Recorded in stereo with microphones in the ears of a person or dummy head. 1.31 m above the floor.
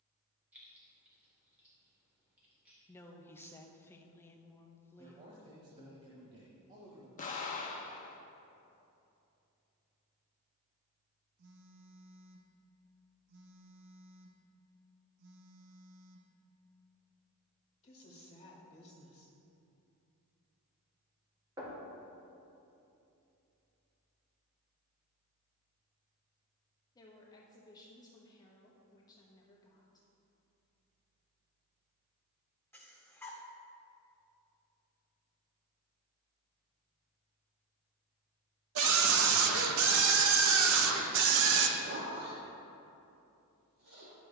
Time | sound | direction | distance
0.5 | keys jangling | 5° right (ahead or behind) | 2.5 m
2.9 | a woman speaking | 15° left (ahead or behind) | 0.8 m
5.0 | a man speaking | 35° right (ahead or behind) | 1.5 m
7.2 | an explosion | 35° left (ahead or behind) | 0.8 m
11.4 | a phone buzzing | 70° right (ahead or behind) | 1.1 m
17.8 | a woman speaking | 35° left (ahead or behind) | 1.9 m
21.6 | knocking | 15° right (ahead or behind) | 2 m
26.9 | a woman speaking | 20° left (ahead or behind) | 1.3 m
32.7 | breathing | 10° left (ahead or behind) | 1.0 m
38.8 | a scream | 80° right | 1.2 m
41.8 | a zipper | 60° right (ahead or behind) | 3 m